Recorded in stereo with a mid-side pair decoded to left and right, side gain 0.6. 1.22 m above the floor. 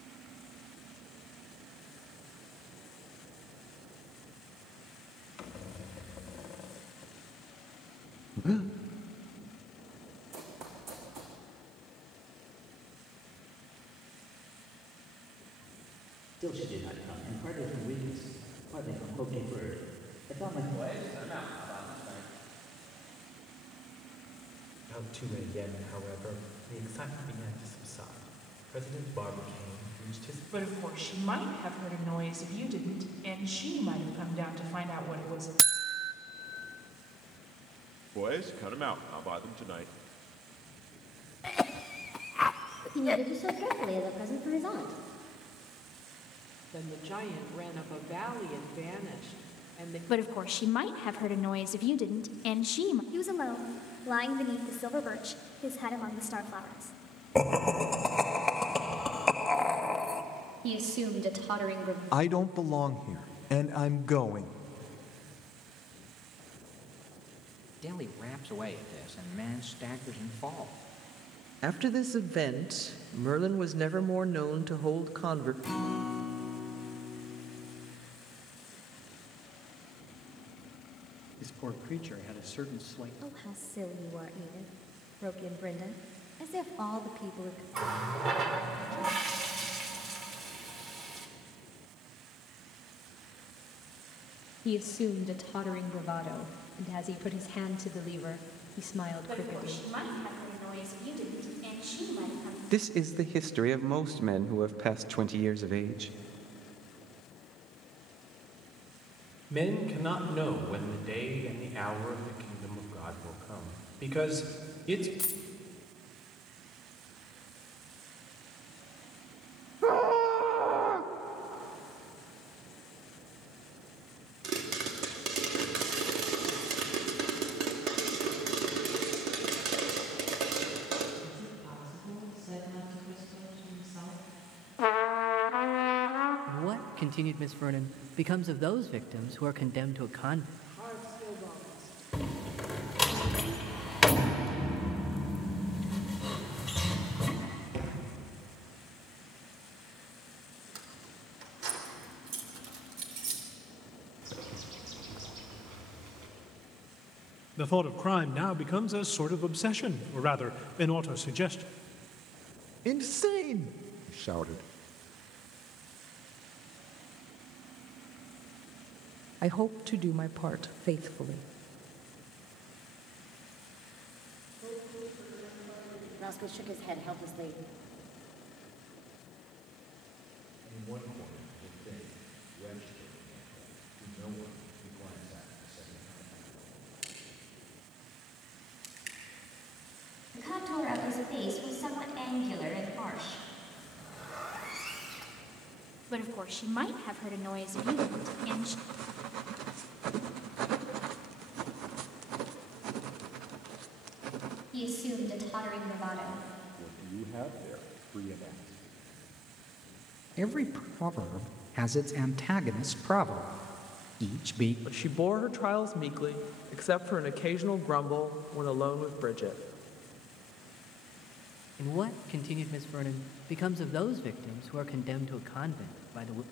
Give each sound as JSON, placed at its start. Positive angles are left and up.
{"t": 5.4, "sound": "a squeak", "azimuth_deg": 50, "distance_m": 1.3}
{"t": 8.4, "sound": "breathing", "azimuth_deg": 15, "distance_m": 1.2}
{"t": 10.3, "sound": "running footsteps", "azimuth_deg": -50, "distance_m": 5.5}
{"t": 16.4, "sound": "a man speaking", "azimuth_deg": -5, "distance_m": 4.0}
{"t": 20.7, "sound": "a man speaking", "azimuth_deg": -10, "distance_m": 6.5}
{"t": 24.9, "sound": "a man speaking", "azimuth_deg": 0, "distance_m": 5.5}
{"t": 30.5, "sound": "a woman speaking", "azimuth_deg": -25, "distance_m": 5.0}
{"t": 35.6, "sound": "a buzzer", "azimuth_deg": -30, "distance_m": 1.0}
{"t": 38.1, "sound": "a man speaking", "azimuth_deg": -50, "distance_m": 1.6}
{"t": 41.4, "sound": "a cough", "azimuth_deg": 20, "distance_m": 0.5}
{"t": 43.0, "sound": "a woman speaking", "azimuth_deg": 20, "distance_m": 2.5}
{"t": 46.7, "sound": "a woman speaking", "azimuth_deg": -20, "distance_m": 3.5}
{"t": 50.1, "sound": "a woman speaking", "azimuth_deg": 60, "distance_m": 0.9}
{"t": 53.1, "sound": "a woman speaking", "azimuth_deg": 30, "distance_m": 1.9}
{"t": 57.4, "sound": "laughter", "azimuth_deg": 20, "distance_m": 1.5}
{"t": 60.6, "sound": "a woman speaking", "azimuth_deg": -65, "distance_m": 3.0}
{"t": 62.1, "sound": "a man speaking", "azimuth_deg": 50, "distance_m": 0.6}
{"t": 67.8, "sound": "a man speaking", "azimuth_deg": 5, "distance_m": 1.8}
{"t": 71.6, "sound": "a woman speaking", "azimuth_deg": -45, "distance_m": 0.8}
{"t": 75.6, "sound": "a guitar", "azimuth_deg": 5, "distance_m": 3.0}
{"t": 81.4, "sound": "a man speaking", "azimuth_deg": 40, "distance_m": 1.4}
{"t": 83.2, "sound": "a woman speaking", "azimuth_deg": 0, "distance_m": 1.7}
{"t": 87.7, "sound": "a running tap", "azimuth_deg": -35, "distance_m": 2.5}
{"t": 94.7, "sound": "a woman speaking", "azimuth_deg": 40, "distance_m": 1.1}
{"t": 99.3, "sound": "a woman speaking", "azimuth_deg": -45, "distance_m": 7.0}
{"t": 102.7, "sound": "a man speaking", "azimuth_deg": -55, "distance_m": 0.9}
{"t": 109.5, "sound": "a man speaking", "azimuth_deg": -10, "distance_m": 3.5}
{"t": 115.2, "sound": "a dropped coin", "azimuth_deg": 5, "distance_m": 3.0}
{"t": 119.8, "sound": "a scream", "azimuth_deg": -40, "distance_m": 1.4}
{"t": 124.4, "sound": "a pop", "azimuth_deg": -55, "distance_m": 3.0}
{"t": 131.2, "sound": "a woman speaking", "azimuth_deg": -35, "distance_m": 9.5}
{"t": 134.8, "sound": "a trumpet", "azimuth_deg": 65, "distance_m": 1.0}
{"t": 136.5, "sound": "a man speaking", "azimuth_deg": -70, "distance_m": 0.7}
{"t": 140.6, "sound": "a woman speaking", "azimuth_deg": -15, "distance_m": 4.0}
{"t": 142.1, "sound": "a door slam", "azimuth_deg": 5, "distance_m": 4.0}
{"t": 147.7, "sound": "a thud", "azimuth_deg": -50, "distance_m": 8.0}
{"t": 150.8, "sound": "keys jangling", "azimuth_deg": -65, "distance_m": 3.0}
{"t": 154.2, "sound": "a bird", "azimuth_deg": -60, "distance_m": 4.5}
{"t": 157.6, "sound": "a man speaking", "azimuth_deg": 20, "distance_m": 1.0}
{"t": 162.8, "sound": "a man speaking", "azimuth_deg": -55, "distance_m": 0.6}
{"t": 169.4, "sound": "a woman speaking", "azimuth_deg": -60, "distance_m": 0.7}
{"t": 174.6, "sound": "a woman speaking", "azimuth_deg": -60, "distance_m": 7.0}
{"t": 176.2, "sound": "a woman speaking", "azimuth_deg": -55, "distance_m": 2.5}
{"t": 180.6, "sound": "a man speaking", "azimuth_deg": -10, "distance_m": 5.0}
{"t": 187.0, "sound": "a crack", "azimuth_deg": -35, "distance_m": 4.5}
{"t": 190.3, "sound": "a woman speaking", "azimuth_deg": 5, "distance_m": 8.5}
{"t": 193.7, "sound": "a zipper", "azimuth_deg": -20, "distance_m": 5.0}
{"t": 196.1, "sound": "a woman speaking", "azimuth_deg": 0, "distance_m": 1.9}
{"t": 197.8, "sound": "writing", "azimuth_deg": -65, "distance_m": 0.9}
{"t": 204.7, "sound": "a woman speaking", "azimuth_deg": -10, "distance_m": 8.5}
{"t": 206.8, "sound": "a man speaking", "azimuth_deg": -35, "distance_m": 1.7}
{"t": 210.4, "sound": "a man speaking", "azimuth_deg": 0, "distance_m": 1.1}
{"t": 214.8, "sound": "a woman speaking", "azimuth_deg": 55, "distance_m": 0.9}
{"t": 221.8, "sound": "a man speaking", "azimuth_deg": 55, "distance_m": 0.8}